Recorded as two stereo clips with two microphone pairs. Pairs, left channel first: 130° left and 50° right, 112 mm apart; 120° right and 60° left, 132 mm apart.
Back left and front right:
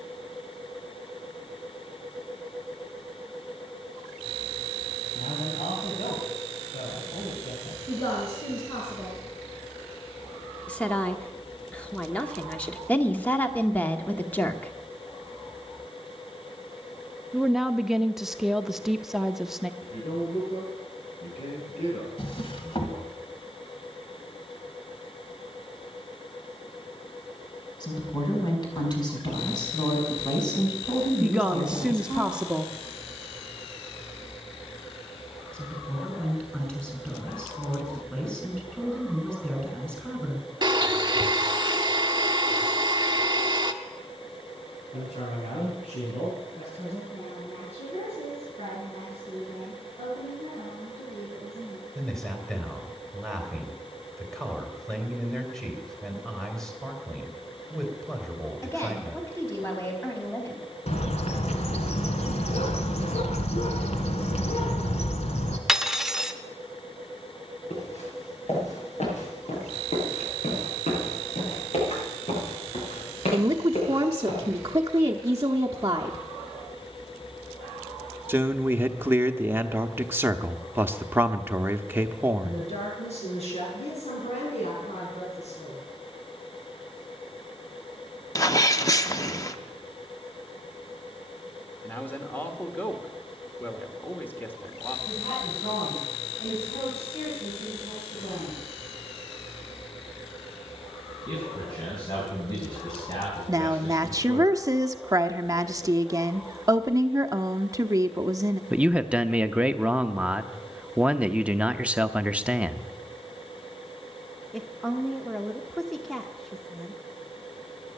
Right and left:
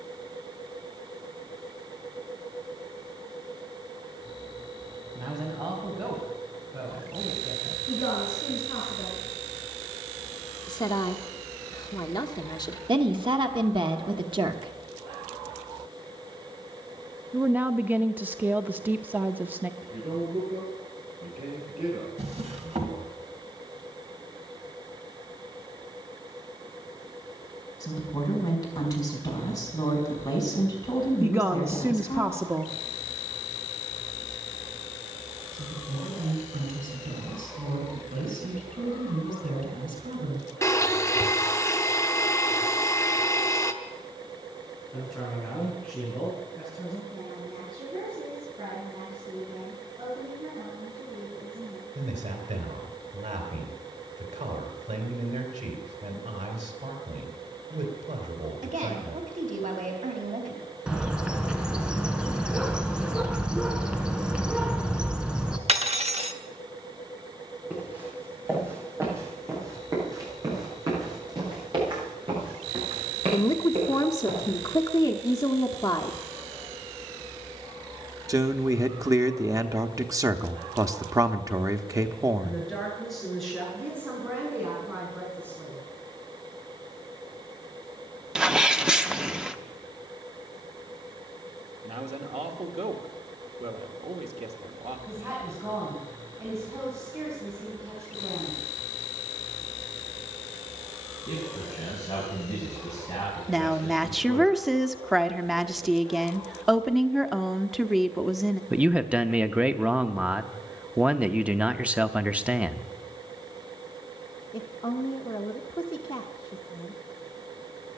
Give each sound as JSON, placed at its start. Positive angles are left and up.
{"t": 5.2, "sound": "a man speaking", "azimuth_deg": 115, "distance_m": 2.5}
{"t": 7.9, "sound": "a woman speaking", "azimuth_deg": -175, "distance_m": 6.0}
{"t": 10.7, "sound": "a woman speaking", "azimuth_deg": -155, "distance_m": 1.0}
{"t": 12.9, "sound": "a woman speaking", "azimuth_deg": 65, "distance_m": 1.0}
{"t": 17.3, "sound": "a woman speaking", "azimuth_deg": 30, "distance_m": 0.6}
{"t": 19.8, "sound": "a man speaking", "azimuth_deg": 110, "distance_m": 9.5}
{"t": 22.2, "sound": "a drawer", "azimuth_deg": 95, "distance_m": 1.6}
{"t": 27.8, "sound": "a woman speaking", "azimuth_deg": 180, "distance_m": 5.0}
{"t": 31.2, "sound": "a woman speaking", "azimuth_deg": 20, "distance_m": 0.9}
{"t": 35.5, "sound": "a woman speaking", "azimuth_deg": 50, "distance_m": 5.0}
{"t": 40.6, "sound": "a blender", "azimuth_deg": -65, "distance_m": 0.9}
{"t": 44.9, "sound": "a man speaking", "azimuth_deg": 160, "distance_m": 8.0}
{"t": 47.1, "sound": "a woman speaking", "azimuth_deg": 110, "distance_m": 6.5}
{"t": 52.0, "sound": "a man speaking", "azimuth_deg": 45, "distance_m": 3.0}
{"t": 58.6, "sound": "a woman speaking", "azimuth_deg": 65, "distance_m": 4.0}
{"t": 60.9, "sound": "a bird", "azimuth_deg": 145, "distance_m": 1.4}
{"t": 65.7, "sound": "cutlery clinking", "azimuth_deg": 35, "distance_m": 1.0}
{"t": 67.7, "sound": "footsteps", "azimuth_deg": 140, "distance_m": 9.0}
{"t": 73.3, "sound": "a woman speaking", "azimuth_deg": -80, "distance_m": 0.8}
{"t": 78.3, "sound": "a man speaking", "azimuth_deg": 10, "distance_m": 0.8}
{"t": 82.4, "sound": "a woman speaking", "azimuth_deg": 155, "distance_m": 9.0}
{"t": 83.7, "sound": "a woman speaking", "azimuth_deg": 135, "distance_m": 6.0}
{"t": 88.3, "sound": "a sneeze", "azimuth_deg": 140, "distance_m": 0.8}
{"t": 91.8, "sound": "a man speaking", "azimuth_deg": 65, "distance_m": 1.7}
{"t": 95.1, "sound": "a woman speaking", "azimuth_deg": 130, "distance_m": 4.0}
{"t": 101.3, "sound": "a man speaking", "azimuth_deg": 180, "distance_m": 4.5}
{"t": 103.5, "sound": "a woman speaking", "azimuth_deg": -25, "distance_m": 0.7}
{"t": 108.7, "sound": "a man speaking", "azimuth_deg": 5, "distance_m": 0.6}
{"t": 114.5, "sound": "a woman speaking", "azimuth_deg": -140, "distance_m": 0.8}